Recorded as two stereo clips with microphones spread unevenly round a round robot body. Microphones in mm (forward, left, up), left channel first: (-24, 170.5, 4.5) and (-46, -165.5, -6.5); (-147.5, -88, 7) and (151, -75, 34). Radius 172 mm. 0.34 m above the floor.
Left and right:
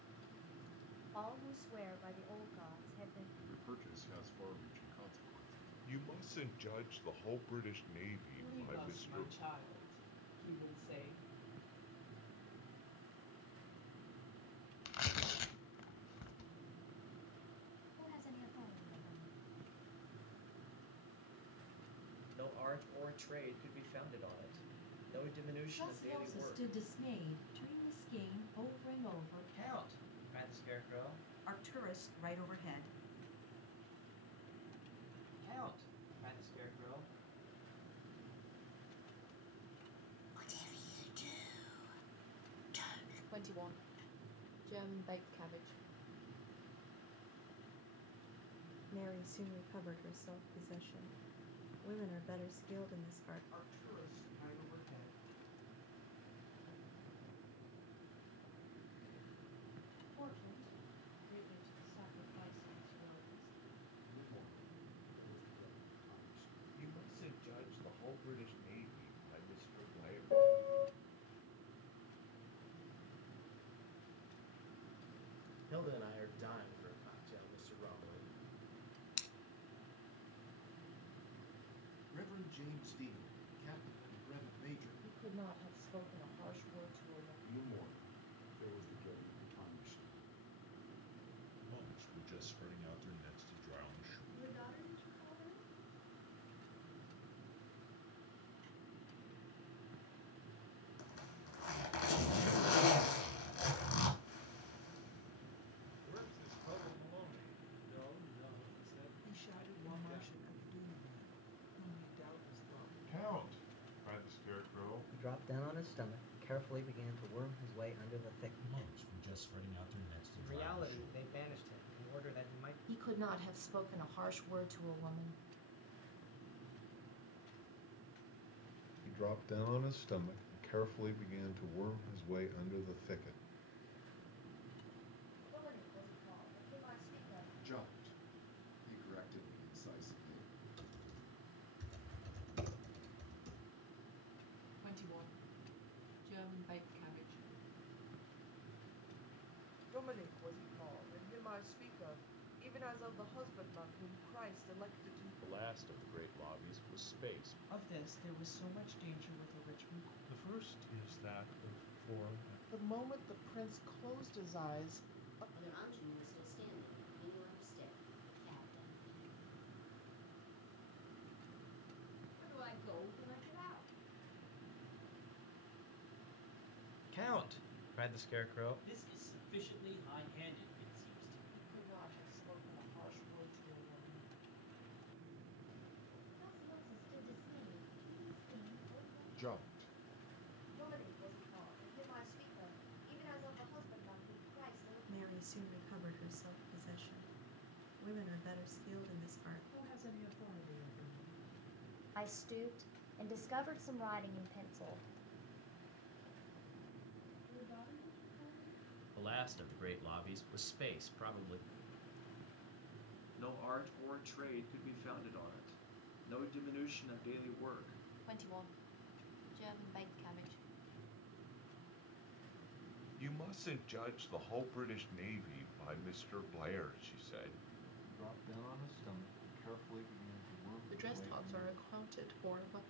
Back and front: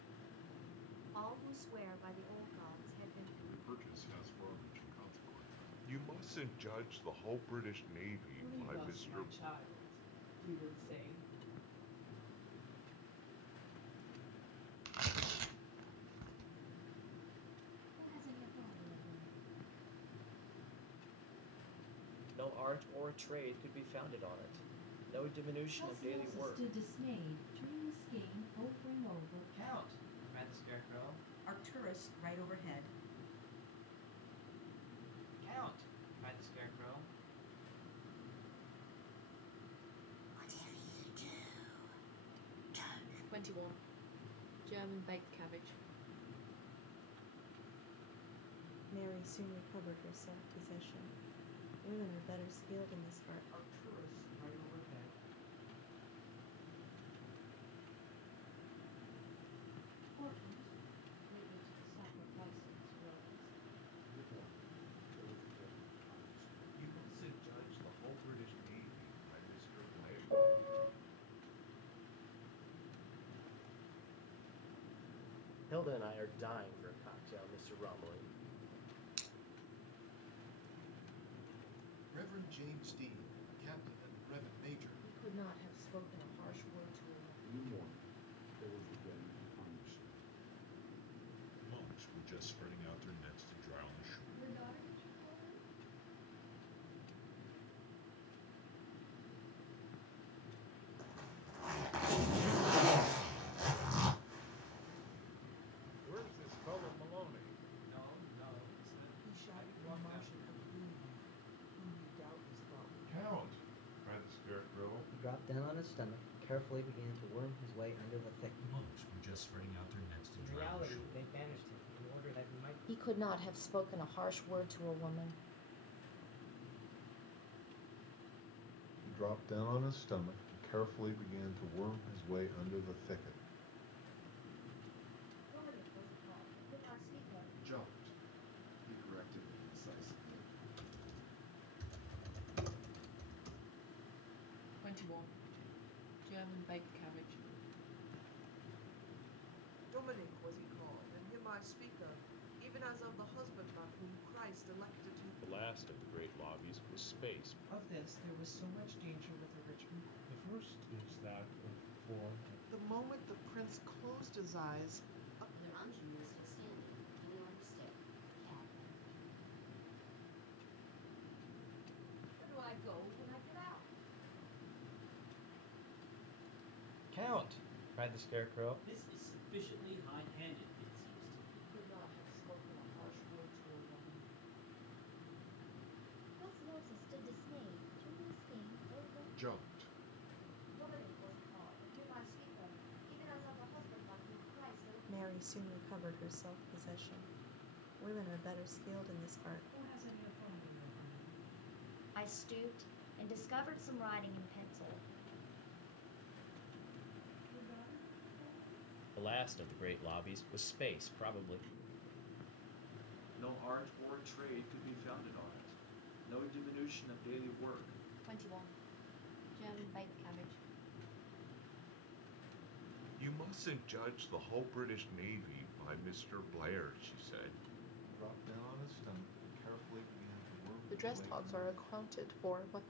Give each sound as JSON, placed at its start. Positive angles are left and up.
{"t": 1.1, "sound": "a woman speaking", "azimuth_deg": -10, "distance_m": 1.6}
{"t": 3.4, "sound": "a man speaking", "azimuth_deg": -175, "distance_m": 3.5}
{"t": 5.9, "sound": "a man speaking", "azimuth_deg": 105, "distance_m": 0.8}
{"t": 8.3, "sound": "a woman speaking", "azimuth_deg": 75, "distance_m": 8.5}
{"t": 14.8, "sound": "tearing paper", "azimuth_deg": 40, "distance_m": 1.1}
{"t": 18.0, "sound": "a woman speaking", "azimuth_deg": 70, "distance_m": 2.5}
{"t": 22.4, "sound": "a man speaking", "azimuth_deg": -55, "distance_m": 1.8}
{"t": 25.8, "sound": "a woman speaking", "azimuth_deg": 75, "distance_m": 2.5}
{"t": 29.5, "sound": "a man speaking", "azimuth_deg": 50, "distance_m": 4.5}
{"t": 31.5, "sound": "a woman speaking", "azimuth_deg": 130, "distance_m": 3.0}
{"t": 35.4, "sound": "a man speaking", "azimuth_deg": -15, "distance_m": 3.0}
{"t": 40.4, "sound": "whispering", "azimuth_deg": 90, "distance_m": 2.0}
{"t": 43.3, "sound": "a woman speaking", "azimuth_deg": -25, "distance_m": 1.2}
{"t": 48.9, "sound": "a woman speaking", "azimuth_deg": 165, "distance_m": 1.0}
{"t": 53.5, "sound": "a woman speaking", "azimuth_deg": 95, "distance_m": 4.0}
{"t": 60.1, "sound": "a man speaking", "azimuth_deg": 55, "distance_m": 7.5}
{"t": 64.1, "sound": "a man speaking", "azimuth_deg": 80, "distance_m": 8.5}
{"t": 66.8, "sound": "a man speaking", "azimuth_deg": 145, "distance_m": 1.7}
{"t": 70.3, "sound": "a piano", "azimuth_deg": 35, "distance_m": 4.0}
{"t": 75.7, "sound": "a man speaking", "azimuth_deg": -105, "distance_m": 1.6}
{"t": 79.2, "sound": "scissors", "azimuth_deg": 55, "distance_m": 1.6}
{"t": 82.1, "sound": "a man speaking", "azimuth_deg": 5, "distance_m": 2.5}
{"t": 85.0, "sound": "a woman speaking", "azimuth_deg": -160, "distance_m": 1.6}
{"t": 87.4, "sound": "a man speaking", "azimuth_deg": 85, "distance_m": 5.5}
{"t": 91.6, "sound": "a man speaking", "azimuth_deg": -145, "distance_m": 2.5}
{"t": 94.3, "sound": "a woman speaking", "azimuth_deg": 65, "distance_m": 6.0}
{"t": 101.0, "sound": "a zipper", "azimuth_deg": 90, "distance_m": 8.0}
{"t": 106.0, "sound": "a man speaking", "azimuth_deg": -85, "distance_m": 1.5}
{"t": 107.9, "sound": "a man speaking", "azimuth_deg": 15, "distance_m": 3.5}
{"t": 109.2, "sound": "a woman speaking", "azimuth_deg": 80, "distance_m": 1.6}
{"t": 113.1, "sound": "a man speaking", "azimuth_deg": 55, "distance_m": 2.0}
{"t": 115.1, "sound": "a man speaking", "azimuth_deg": 170, "distance_m": 1.3}
{"t": 118.6, "sound": "a man speaking", "azimuth_deg": -165, "distance_m": 4.5}
{"t": 120.4, "sound": "a man speaking", "azimuth_deg": 125, "distance_m": 1.5}
{"t": 122.9, "sound": "a woman speaking", "azimuth_deg": -110, "distance_m": 1.3}
{"t": 129.1, "sound": "a man speaking", "azimuth_deg": 130, "distance_m": 1.4}
{"t": 135.5, "sound": "a woman speaking", "azimuth_deg": 65, "distance_m": 8.5}
{"t": 137.6, "sound": "a man speaking", "azimuth_deg": 50, "distance_m": 4.0}
{"t": 140.8, "sound": "typing on a keyboard", "azimuth_deg": -40, "distance_m": 3.0}
{"t": 144.8, "sound": "a woman speaking", "azimuth_deg": -125, "distance_m": 2.5}
{"t": 149.9, "sound": "a woman speaking", "azimuth_deg": -10, "distance_m": 1.5}
{"t": 155.4, "sound": "a man speaking", "azimuth_deg": -150, "distance_m": 0.9}
{"t": 157.7, "sound": "a woman speaking", "azimuth_deg": 50, "distance_m": 2.5}
{"t": 160.3, "sound": "a man speaking", "azimuth_deg": 70, "distance_m": 1.4}
{"t": 162.7, "sound": "a woman speaking", "azimuth_deg": 15, "distance_m": 1.1}
{"t": 165.6, "sound": "a woman speaking", "azimuth_deg": 35, "distance_m": 5.5}
{"t": 172.4, "sound": "a woman speaking", "azimuth_deg": 40, "distance_m": 4.0}
{"t": 177.1, "sound": "a man speaking", "azimuth_deg": 70, "distance_m": 1.0}
{"t": 178.8, "sound": "a man speaking", "azimuth_deg": 55, "distance_m": 7.0}
{"t": 181.5, "sound": "a woman speaking", "azimuth_deg": 85, "distance_m": 6.0}
{"t": 186.4, "sound": "a woman speaking", "azimuth_deg": -80, "distance_m": 1.9}
{"t": 189.4, "sound": "a man speaking", "azimuth_deg": 10, "distance_m": 1.2}
{"t": 190.8, "sound": "a woman speaking", "azimuth_deg": 65, "distance_m": 7.0}
{"t": 195.1, "sound": "a woman speaking", "azimuth_deg": -75, "distance_m": 1.8}
{"t": 199.7, "sound": "a woman speaking", "azimuth_deg": 20, "distance_m": 4.0}
{"t": 202.2, "sound": "a woman speaking", "azimuth_deg": -170, "distance_m": 2.0}
{"t": 207.5, "sound": "a woman speaking", "azimuth_deg": 80, "distance_m": 9.0}
{"t": 209.2, "sound": "a man speaking", "azimuth_deg": -125, "distance_m": 1.4}
{"t": 213.4, "sound": "a man speaking", "azimuth_deg": 130, "distance_m": 3.5}
{"t": 218.3, "sound": "a woman speaking", "azimuth_deg": 95, "distance_m": 2.0}
{"t": 223.2, "sound": "a man speaking", "azimuth_deg": -5, "distance_m": 1.4}
{"t": 228.1, "sound": "a man speaking", "azimuth_deg": 0, "distance_m": 2.5}
{"t": 230.9, "sound": "a woman speaking", "azimuth_deg": -110, "distance_m": 1.4}